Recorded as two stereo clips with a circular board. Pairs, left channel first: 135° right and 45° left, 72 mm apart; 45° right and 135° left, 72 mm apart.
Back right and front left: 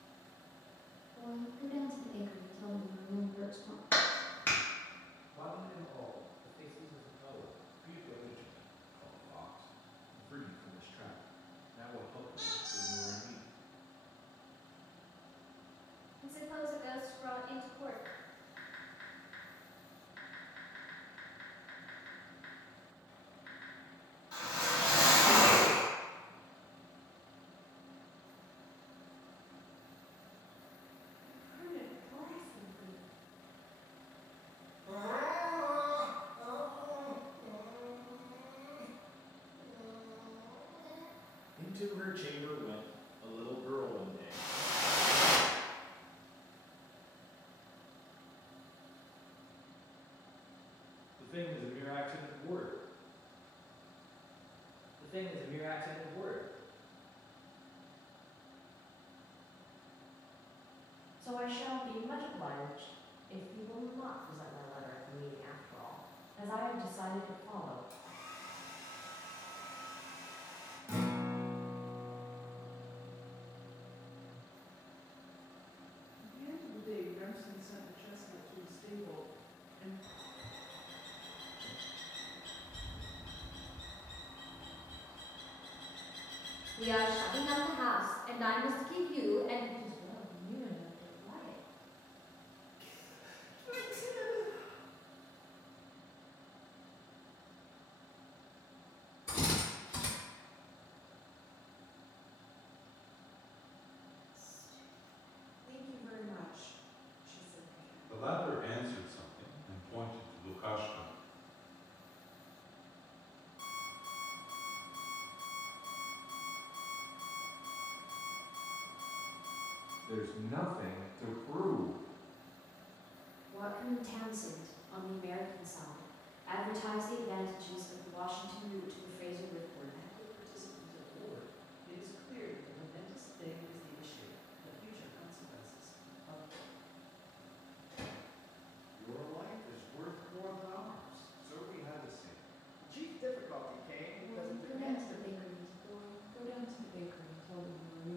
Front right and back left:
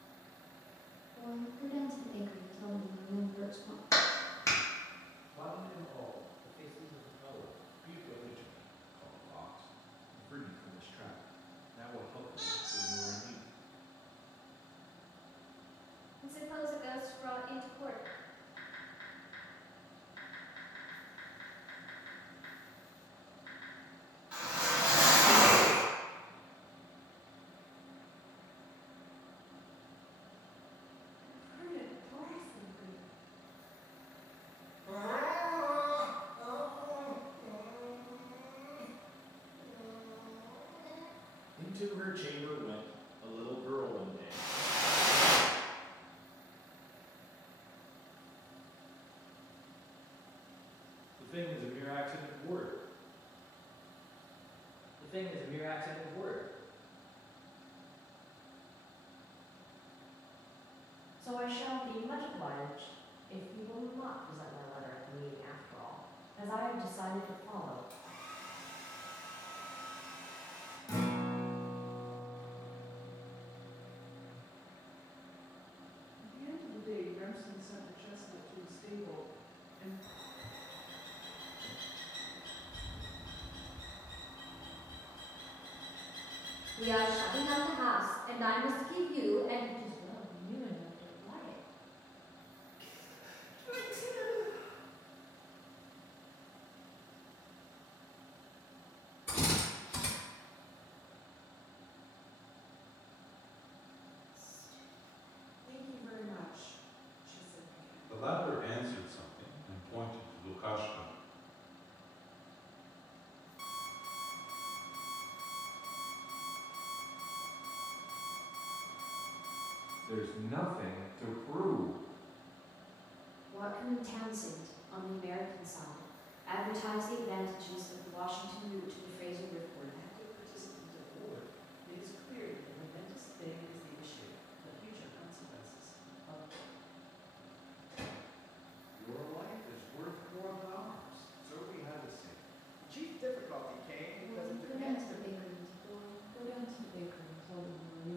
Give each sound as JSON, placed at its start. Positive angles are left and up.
{"t": 1.2, "sound": "a woman speaking", "azimuth_deg": -70, "distance_m": 1.3}
{"t": 3.9, "sound": "a clap", "azimuth_deg": -75, "distance_m": 0.7}
{"t": 5.3, "sound": "a man speaking", "azimuth_deg": -115, "distance_m": 1.4}
{"t": 7.2, "sound": "a man speaking", "azimuth_deg": 60, "distance_m": 0.7}
{"t": 12.4, "sound": "a squeak", "azimuth_deg": -100, "distance_m": 1.3}
{"t": 16.2, "sound": "a woman speaking", "azimuth_deg": -5, "distance_m": 1.1}
{"t": 18.1, "sound": "typing on a keyboard", "azimuth_deg": -50, "distance_m": 0.8}
{"t": 24.3, "sound": "a whoosh", "azimuth_deg": -150, "distance_m": 0.9}
{"t": 31.2, "sound": "a woman speaking", "azimuth_deg": -120, "distance_m": 1.3}
{"t": 34.9, "sound": "crying", "azimuth_deg": 25, "distance_m": 0.7}
{"t": 41.6, "sound": "a man speaking", "azimuth_deg": 95, "distance_m": 0.5}
{"t": 44.3, "sound": "a whoosh", "azimuth_deg": -95, "distance_m": 1.6}
{"t": 51.2, "sound": "a man speaking", "azimuth_deg": -155, "distance_m": 0.7}
{"t": 55.0, "sound": "a man speaking", "azimuth_deg": 15, "distance_m": 0.9}
{"t": 61.2, "sound": "a woman speaking", "azimuth_deg": -30, "distance_m": 1.3}
{"t": 67.9, "sound": "a hair dryer", "azimuth_deg": -115, "distance_m": 0.7}
{"t": 70.9, "sound": "a guitar", "azimuth_deg": -15, "distance_m": 0.7}
{"t": 76.2, "sound": "a woman speaking", "azimuth_deg": -100, "distance_m": 1.6}
{"t": 80.0, "sound": "a bird", "azimuth_deg": -55, "distance_m": 1.0}
{"t": 86.8, "sound": "a woman speaking", "azimuth_deg": 145, "distance_m": 0.7}
{"t": 89.8, "sound": "a woman speaking", "azimuth_deg": 5, "distance_m": 0.5}
{"t": 92.8, "sound": "a sneeze", "azimuth_deg": -105, "distance_m": 1.8}
{"t": 99.3, "sound": "a drill", "azimuth_deg": -105, "distance_m": 1.9}
{"t": 104.3, "sound": "whispering", "azimuth_deg": 5, "distance_m": 0.8}
{"t": 105.7, "sound": "a woman speaking", "azimuth_deg": -65, "distance_m": 1.6}
{"t": 108.1, "sound": "a man speaking", "azimuth_deg": -80, "distance_m": 1.4}
{"t": 113.6, "sound": "an alarm clock", "azimuth_deg": -135, "distance_m": 0.5}
{"t": 120.1, "sound": "a man speaking", "azimuth_deg": 65, "distance_m": 0.7}
{"t": 123.5, "sound": "a woman speaking", "azimuth_deg": -130, "distance_m": 0.9}
{"t": 129.7, "sound": "a man speaking", "azimuth_deg": -40, "distance_m": 1.4}
{"t": 136.5, "sound": "a microwave", "azimuth_deg": -150, "distance_m": 0.9}
{"t": 138.9, "sound": "a man speaking", "azimuth_deg": 5, "distance_m": 0.6}
{"t": 142.8, "sound": "a man speaking", "azimuth_deg": -130, "distance_m": 0.6}
{"t": 144.2, "sound": "a woman speaking", "azimuth_deg": -130, "distance_m": 1.5}
{"t": 145.8, "sound": "a woman speaking", "azimuth_deg": -80, "distance_m": 1.7}